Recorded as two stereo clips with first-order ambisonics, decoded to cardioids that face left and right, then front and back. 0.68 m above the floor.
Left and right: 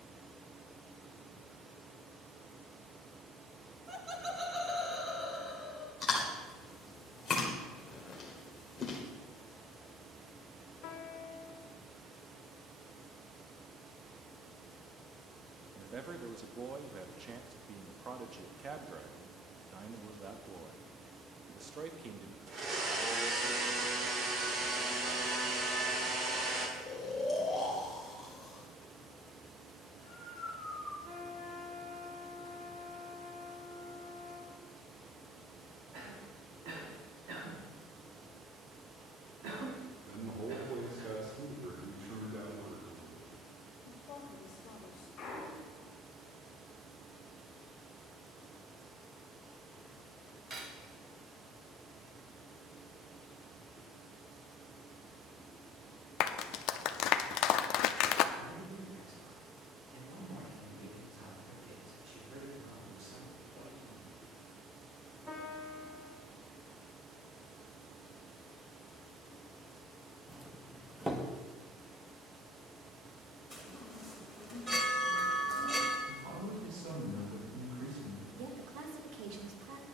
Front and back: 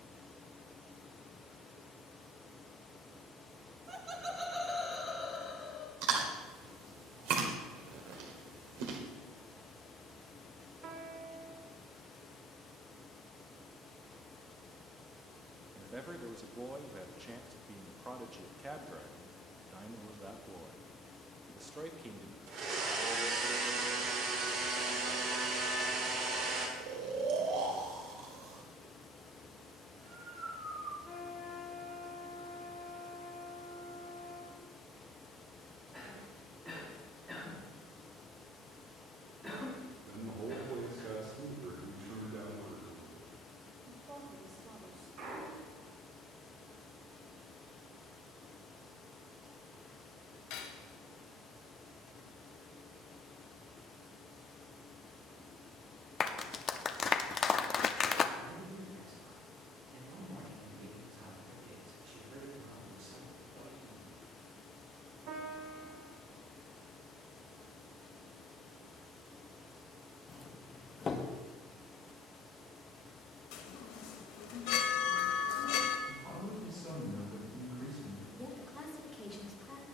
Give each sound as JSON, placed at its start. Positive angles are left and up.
{"t": 3.9, "sound": "laughter", "azimuth_deg": -140, "distance_m": 1.2}
{"t": 6.0, "sound": "chewing", "azimuth_deg": 160, "distance_m": 1.7}
{"t": 10.8, "sound": "a piano", "azimuth_deg": 120, "distance_m": 1.1}
{"t": 15.8, "sound": "a man speaking", "azimuth_deg": -115, "distance_m": 0.7}
{"t": 22.5, "sound": "a blender", "azimuth_deg": -145, "distance_m": 2.5}
{"t": 26.8, "sound": "snoring", "azimuth_deg": 175, "distance_m": 2.5}
{"t": 31.0, "sound": "a trumpet", "azimuth_deg": -90, "distance_m": 4.5}
{"t": 35.9, "sound": "a cough", "azimuth_deg": -100, "distance_m": 5.0}
{"t": 40.1, "sound": "a man speaking", "azimuth_deg": -140, "distance_m": 2.0}
{"t": 43.9, "sound": "a woman speaking", "azimuth_deg": 130, "distance_m": 2.0}
{"t": 45.2, "sound": "a clunk", "azimuth_deg": 145, "distance_m": 3.0}
{"t": 50.5, "sound": "cutlery clinking", "azimuth_deg": -25, "distance_m": 2.0}
{"t": 56.2, "sound": "a clap", "azimuth_deg": 65, "distance_m": 0.6}
{"t": 58.4, "sound": "a man speaking", "azimuth_deg": -140, "distance_m": 5.5}
{"t": 65.3, "sound": "a piano", "azimuth_deg": -170, "distance_m": 4.5}
{"t": 70.3, "sound": "a doorbell", "azimuth_deg": -25, "distance_m": 0.9}
{"t": 73.5, "sound": "a chime", "azimuth_deg": -5, "distance_m": 1.7}
{"t": 76.1, "sound": "a man speaking", "azimuth_deg": -115, "distance_m": 5.5}
{"t": 78.3, "sound": "a woman speaking", "azimuth_deg": -90, "distance_m": 2.0}